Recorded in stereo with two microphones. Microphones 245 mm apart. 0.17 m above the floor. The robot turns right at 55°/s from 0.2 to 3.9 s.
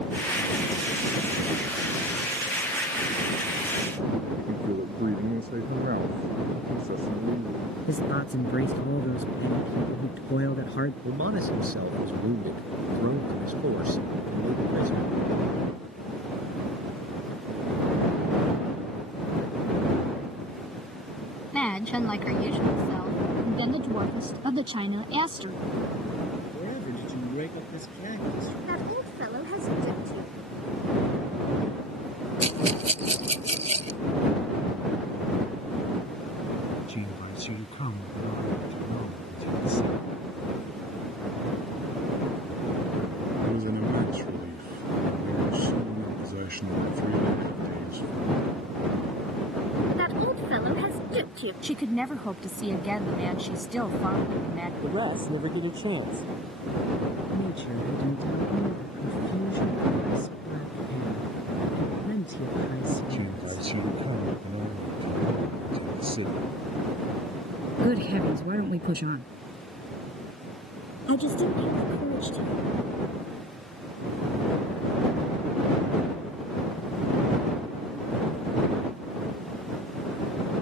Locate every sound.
4.4 s a man speaking: 40° right (ahead or behind)
7.9 s a man speaking: 50° left (ahead or behind)
11.0 s a man speaking: 70° right (ahead or behind)
21.5 s a woman speaking: 5° left (ahead or behind)
23.5 s a woman speaking: 25° right (ahead or behind)
26.5 s a man speaking: 35° left (ahead or behind)
28.7 s a woman speaking: 55° right (ahead or behind)
32.4 s a rattle: 30° right (ahead or behind)
36.9 s a man speaking: 25° left (ahead or behind)
43.5 s a man speaking: 40° right (ahead or behind)
50.0 s a woman speaking: 55° right (ahead or behind)
51.6 s a woman speaking: centre (ahead or behind)
54.8 s a man speaking: 20° right (ahead or behind)
57.3 s a woman speaking: 50° left (ahead or behind)
63.1 s a man speaking: 25° right (ahead or behind)
67.8 s a woman speaking: 40° right (ahead or behind)
71.1 s a woman speaking: 60° left (ahead or behind)